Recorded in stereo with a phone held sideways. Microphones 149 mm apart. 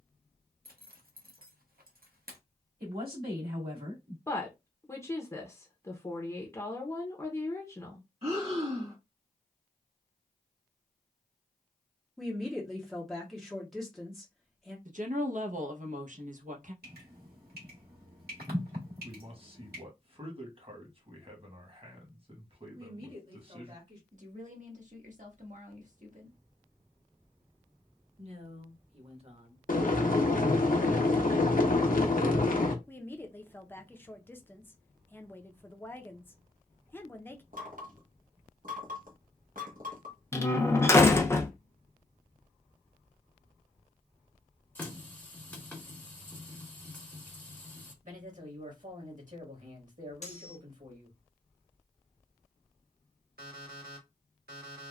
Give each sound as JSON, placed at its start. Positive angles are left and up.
{"t": 0.7, "sound": "a zipper", "side_deg": -70, "distance_m": 0.8}
{"t": 2.8, "sound": "a woman speaking", "side_deg": -75, "distance_m": 1.8}
{"t": 4.3, "sound": "a woman speaking", "side_deg": 20, "distance_m": 0.7}
{"t": 8.2, "sound": "breathing", "side_deg": -45, "distance_m": 1.4}
{"t": 12.2, "sound": "a woman speaking", "side_deg": 0, "distance_m": 0.8}
{"t": 14.8, "sound": "a woman speaking", "side_deg": -55, "distance_m": 0.7}
{"t": 16.8, "sound": "dripping", "side_deg": -80, "distance_m": 1.6}
{"t": 19.0, "sound": "a man speaking", "side_deg": -35, "distance_m": 1.1}
{"t": 22.8, "sound": "a woman speaking", "side_deg": -45, "distance_m": 1.7}
{"t": 24.1, "sound": "a woman speaking", "side_deg": -55, "distance_m": 1.1}
{"t": 28.2, "sound": "a man speaking", "side_deg": -40, "distance_m": 1.0}
{"t": 29.7, "sound": "boiling", "side_deg": 60, "distance_m": 0.7}
{"t": 32.9, "sound": "a woman speaking", "side_deg": 15, "distance_m": 0.5}
{"t": 37.5, "sound": "knocking", "side_deg": -60, "distance_m": 0.9}
{"t": 40.3, "sound": "a door slam", "side_deg": 15, "distance_m": 0.6}
{"t": 44.8, "sound": "a running tap", "side_deg": 10, "distance_m": 0.9}
{"t": 48.0, "sound": "a man speaking", "side_deg": -55, "distance_m": 1.5}
{"t": 50.2, "sound": "cutlery clinking", "side_deg": 50, "distance_m": 0.8}
{"t": 53.4, "sound": "an alarm clock", "side_deg": -85, "distance_m": 1.7}